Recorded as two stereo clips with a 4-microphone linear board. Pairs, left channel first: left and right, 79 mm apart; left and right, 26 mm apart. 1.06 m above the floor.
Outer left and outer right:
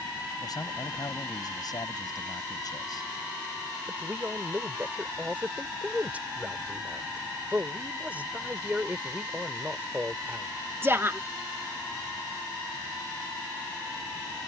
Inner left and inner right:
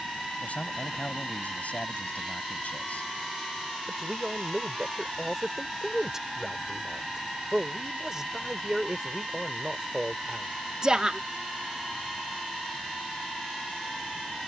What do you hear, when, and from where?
0.4 s a man speaking: 60° left (ahead or behind)
3.9 s a man speaking: 20° right (ahead or behind)
10.8 s a woman speaking: 25° right (ahead or behind)